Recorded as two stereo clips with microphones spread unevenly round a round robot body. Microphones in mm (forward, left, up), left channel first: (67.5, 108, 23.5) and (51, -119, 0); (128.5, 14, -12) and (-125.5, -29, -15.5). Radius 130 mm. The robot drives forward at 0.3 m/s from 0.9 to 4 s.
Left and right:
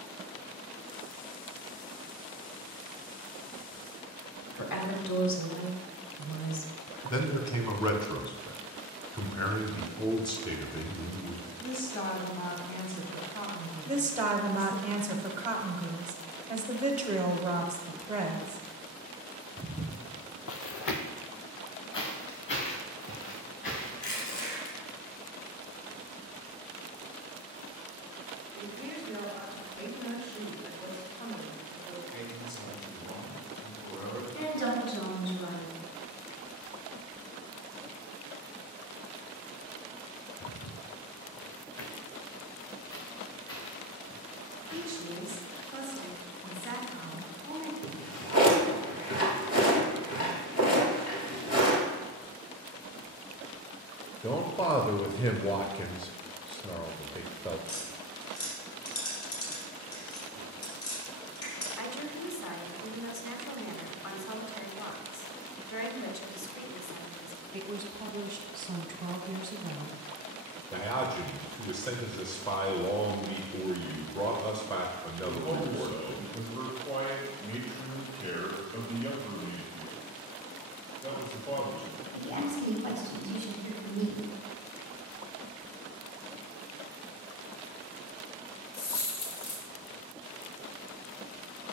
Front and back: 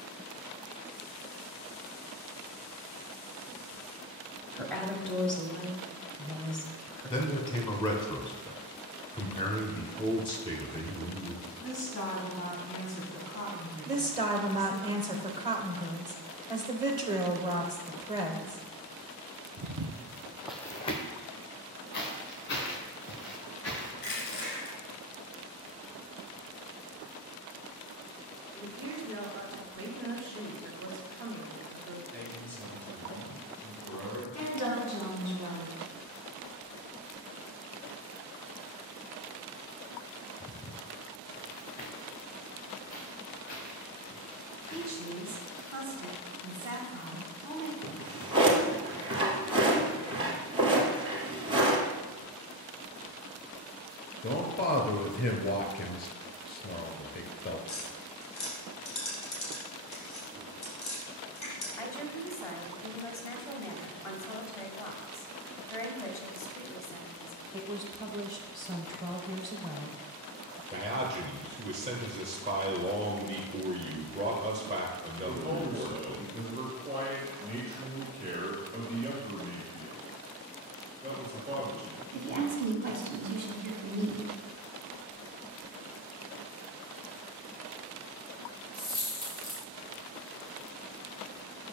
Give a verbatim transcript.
For Adam Doors alive was. Then there came a retrospect, comparing the old state of England with this style will not answer for cotton goods. This style will not answer for cotton goods, as the vitriol rots the threads. Don't bother with him, Watkins, snarled the big fella. I drew P-side in the most natural manner on solitary blocks, during which the sweetness ends. It was published some twelve years ago. Diogenes, who was sent as a spy long before you, brought us back another report. With her quiet, matronly care of the younger lady. That was the father's. If you ask any questions, you should hear from me.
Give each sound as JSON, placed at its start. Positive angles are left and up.
{"t": 4.5, "sound": "a woman speaking", "azimuth_deg": 95, "distance_m": 1.6}
{"t": 7.1, "sound": "a man speaking", "azimuth_deg": 40, "distance_m": 1.0}
{"t": 11.6, "sound": "a woman speaking", "azimuth_deg": 70, "distance_m": 3.0}
{"t": 13.8, "sound": "a woman speaking", "azimuth_deg": -150, "distance_m": 1.0}
{"t": 19.6, "sound": "footsteps", "azimuth_deg": -165, "distance_m": 1.0}
{"t": 24.0, "sound": "crushing", "azimuth_deg": 45, "distance_m": 3.0}
{"t": 28.5, "sound": "a woman speaking", "azimuth_deg": 175, "distance_m": 2.0}
{"t": 32.1, "sound": "a man speaking", "azimuth_deg": 90, "distance_m": 2.5}
{"t": 34.4, "sound": "a woman speaking", "azimuth_deg": 70, "distance_m": 3.5}
{"t": 40.4, "sound": "footsteps", "azimuth_deg": 75, "distance_m": 0.5}
{"t": 44.7, "sound": "a woman speaking", "azimuth_deg": 170, "distance_m": 1.8}
{"t": 47.8, "sound": "a drawer", "azimuth_deg": 120, "distance_m": 1.8}
{"t": 54.2, "sound": "a man speaking", "azimuth_deg": 25, "distance_m": 1.3}
{"t": 57.7, "sound": "tapping", "azimuth_deg": 75, "distance_m": 3.5}
{"t": 61.8, "sound": "a woman speaking", "azimuth_deg": 85, "distance_m": 1.6}
{"t": 67.5, "sound": "a woman speaking", "azimuth_deg": -120, "distance_m": 1.0}
{"t": 70.7, "sound": "a man speaking", "azimuth_deg": 155, "distance_m": 0.9}
{"t": 75.2, "sound": "a man speaking", "azimuth_deg": 145, "distance_m": 1.7}
{"t": 82.1, "sound": "a woman speaking", "azimuth_deg": 150, "distance_m": 2.0}
{"t": 88.7, "sound": "a dropped coin", "azimuth_deg": 100, "distance_m": 2.5}